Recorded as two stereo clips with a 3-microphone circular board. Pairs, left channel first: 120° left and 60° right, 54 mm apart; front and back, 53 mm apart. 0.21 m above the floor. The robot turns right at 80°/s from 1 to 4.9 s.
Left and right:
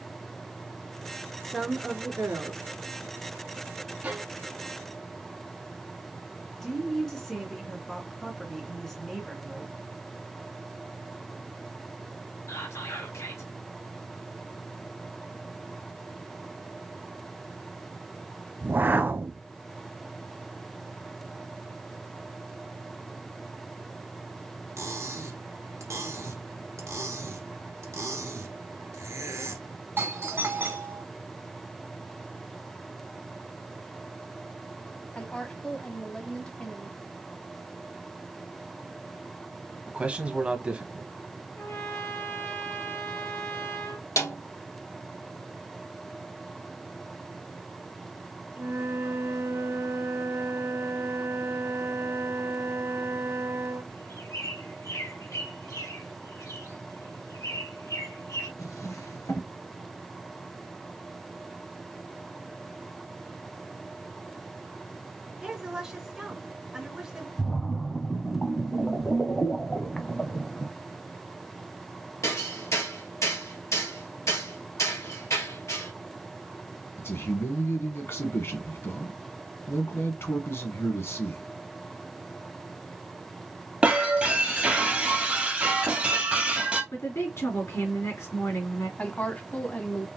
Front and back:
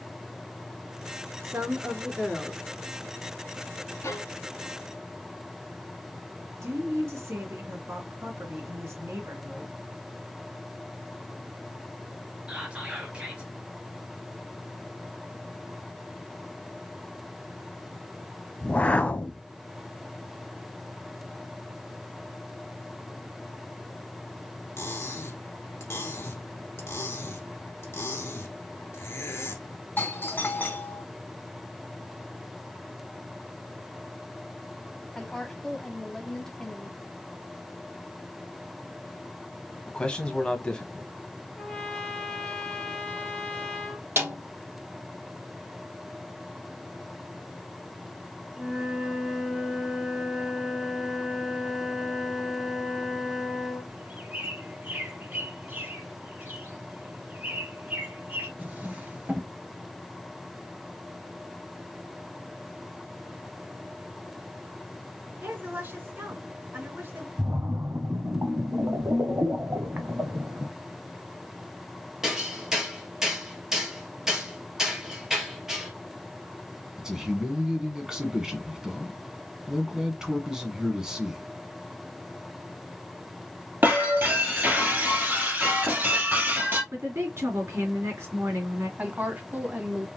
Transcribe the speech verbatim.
Some of the Earls. Do you mean to say that you have bought property in this neighborhood? Okay. An artful and malignant enemy. The questions were not difficult. There's a luscious stone, under which they... It's a humiliating exhibition, he thought. And I'm glad Torp isn't here to see. But the big trouble came the next morning when I... An artful and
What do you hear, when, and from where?
1.4 s a woman speaking: 155° right, 3 m; by 2.6 s 60° right, 3 m
4.0 s a violin: 5° left, 1.8 m; by 4.3 s 25° left, 1.8 m
6.6 s a woman speaking: 155° right, 2.5 m
12.5 s whispering: 110° left, 2.5 m
18.6 s a whoosh: 50° right, 0.7 m
24.8 s cutlery clinking: 35° right, 1.9 m
30.0 s a doorbell: 35° right, 3 m
35.1 s a woman speaking: 75° left, 1.7 m
39.9 s a man speaking: 40° right, 1.2 m
41.5 s a trumpet: 80° left, 1.6 m
44.2 s a snare drum: 135° left, 3 m
48.6 s a flute: 105° right, 1.0 m
53.9 s a bird: 125° left, 3 m
58.6 s a drawer: 120° left, 1.9 m
65.4 s a woman speaking: 135° right, 2.5 m
67.4 s a splash: 165° right, 1.2 m
72.2 s hammering: 100° left, 2 m
77.0 s a man speaking: 105° left, 1.5 m
83.8 s breaking glass: 130° right, 2.5 m
86.9 s a woman speaking: 150° left, 3.5 m
89.0 s a woman speaking: 155° left, 1.4 m